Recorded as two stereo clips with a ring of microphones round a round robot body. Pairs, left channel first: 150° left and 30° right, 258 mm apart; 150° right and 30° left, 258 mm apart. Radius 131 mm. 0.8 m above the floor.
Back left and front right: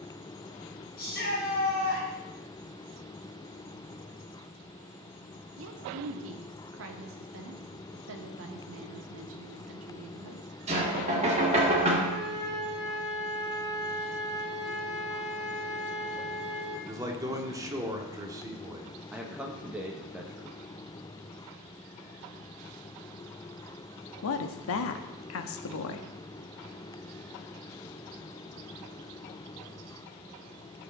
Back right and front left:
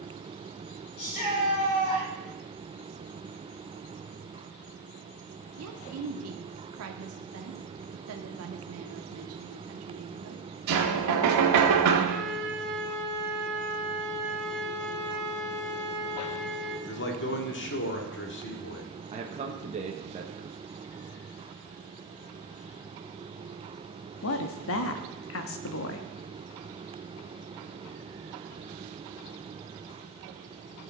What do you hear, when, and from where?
1.0 s a shout: 155° right, 5 m
5.6 s a woman speaking: 5° left, 1.6 m
10.7 s knocking: 35° left, 1.9 m
12.1 s a flute: 75° left, 2.5 m
16.9 s a man speaking: 105° right, 1.6 m
19.1 s a man speaking: 50° left, 1.1 m
24.2 s a woman speaking: straight behind, 1.1 m